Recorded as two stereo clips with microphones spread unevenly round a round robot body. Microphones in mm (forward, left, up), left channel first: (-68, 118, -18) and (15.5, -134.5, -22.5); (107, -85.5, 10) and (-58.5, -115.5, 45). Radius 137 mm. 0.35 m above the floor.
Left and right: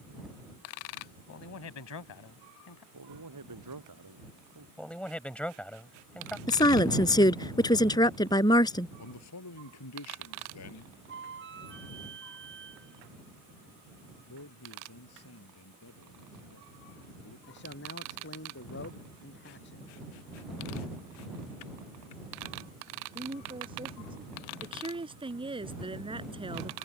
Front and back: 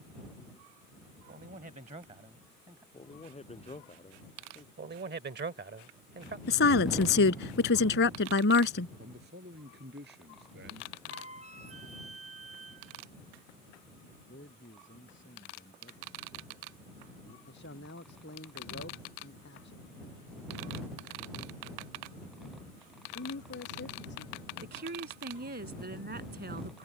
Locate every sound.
1.3 s a man speaking: 135° left; by 2.8 s 110° left
2.9 s a man speaking: 45° right
4.8 s a man speaking: 165° right
6.5 s a woman speaking: 30° left
9.0 s a man speaking: 140° left
11.1 s a flute: 120° right
14.3 s a man speaking: 65° left
17.5 s a man speaking: 55° left
23.1 s a woman speaking: straight ahead
24.6 s a woman speaking: 145° right